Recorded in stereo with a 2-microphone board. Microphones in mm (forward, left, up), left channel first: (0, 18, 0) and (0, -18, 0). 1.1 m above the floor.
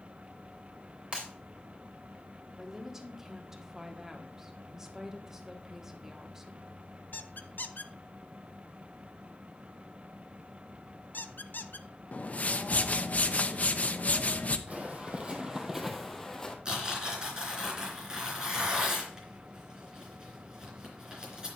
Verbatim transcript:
By limiting camp to five hours, in spite of the slow pace of the oxen.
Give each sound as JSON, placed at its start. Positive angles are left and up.
{"t": 1.1, "sound": "breaking glass", "side_deg": -30, "distance_m": 2.5}
{"t": 2.6, "sound": "a woman speaking", "side_deg": -10, "distance_m": 1.1}
{"t": 7.1, "sound": "a squeak", "side_deg": 65, "distance_m": 0.5}
{"t": 12.1, "sound": "a whoosh", "side_deg": 45, "distance_m": 0.6}
{"t": 14.7, "sound": "footsteps", "side_deg": -45, "distance_m": 2.0}
{"t": 16.6, "sound": "tearing paper", "side_deg": -25, "distance_m": 3.0}